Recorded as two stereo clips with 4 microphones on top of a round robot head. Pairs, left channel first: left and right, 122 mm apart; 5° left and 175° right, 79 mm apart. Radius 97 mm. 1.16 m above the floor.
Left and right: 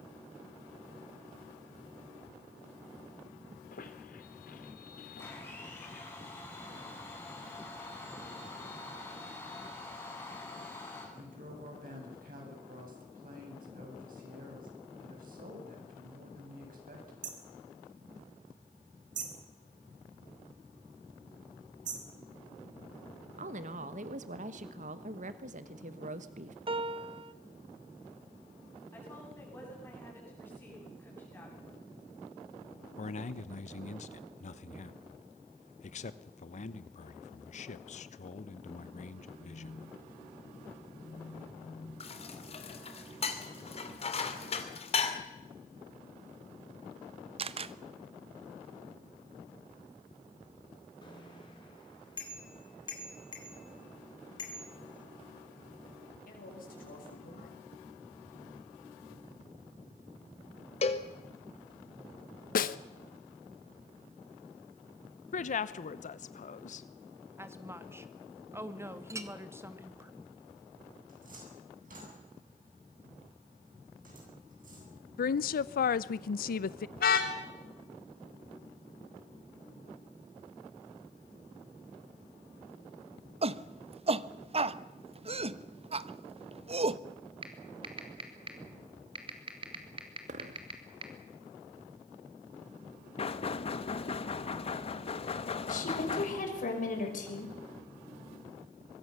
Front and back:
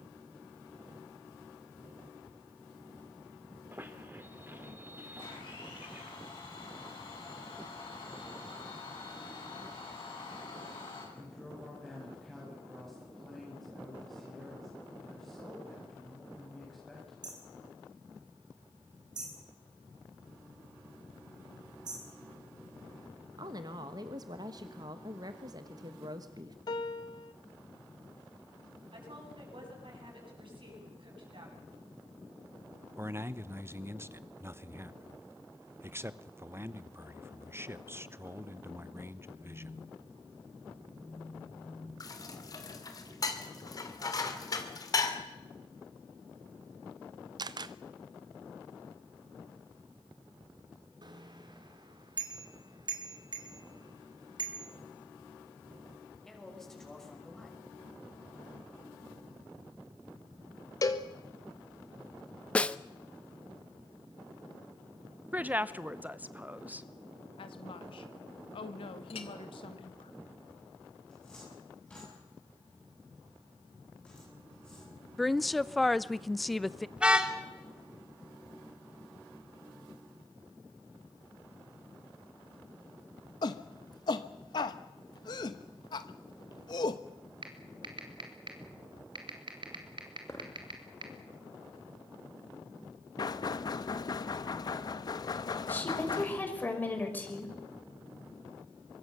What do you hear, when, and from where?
3.7 s a squeak: 120° left, 2.0 m
5.2 s a blender: 20° left, 9 m
11.2 s a woman speaking: 85° right, 8.5 m
17.2 s hammering: 125° right, 2.5 m
23.4 s a woman speaking: 125° right, 1.1 m
26.7 s a piano: 40° right, 1.1 m
28.9 s a woman speaking: 165° left, 8.5 m
33.0 s a man speaking: 120° left, 1.2 m
39.3 s a phone buzzing: 165° left, 7.5 m
42.0 s dishes clattering: 50° left, 2.5 m
47.4 s a camera shutter: 135° right, 0.6 m
51.0 s a bicycle bell: 150° left, 2.5 m
56.2 s a man speaking: 90° left, 6.5 m
60.8 s a cowbell: 50° left, 2.0 m
62.5 s a snare drum: 80° left, 1.0 m
65.3 s a woman speaking: 110° left, 1.0 m
67.4 s a woman speaking: 20° right, 2 m
69.1 s a clink: 25° right, 1.3 m
71.1 s a cupboard door: 75° right, 9 m
75.2 s a woman speaking: 95° left, 0.5 m
77.0 s a car horn: 105° left, 2.5 m
83.4 s a shout: 45° right, 1.0 m
87.4 s typing on a keyboard: 145° right, 2.5 m
90.3 s a dropped coin: 70° right, 1.2 m
93.2 s knocking: 45° left, 1.0 m
95.7 s a woman speaking: 70° left, 5.5 m